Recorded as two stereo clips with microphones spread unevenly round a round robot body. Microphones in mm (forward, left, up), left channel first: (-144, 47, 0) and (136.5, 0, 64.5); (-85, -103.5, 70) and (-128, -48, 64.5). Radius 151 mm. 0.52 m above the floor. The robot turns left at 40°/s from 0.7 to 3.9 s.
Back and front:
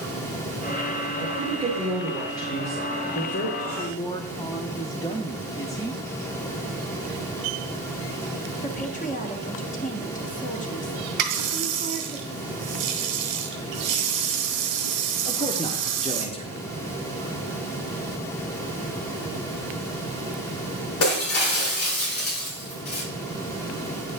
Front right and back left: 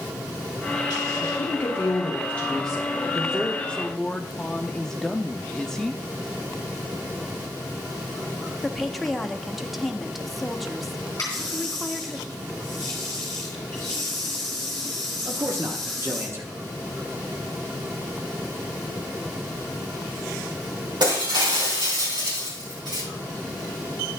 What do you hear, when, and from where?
1.2 s a woman speaking: 75° right, 2 m; by 3.6 s 170° right, 2 m
3.7 s a woman speaking: 130° right, 0.7 m; by 6.0 s 140° right, 0.7 m
8.6 s a woman speaking: 145° right, 1.3 m
11.2 s a running tap: 15° left, 2.5 m
15.2 s a man speaking: 130° left, 1.2 m
21.0 s breaking glass: 135° left, 4.5 m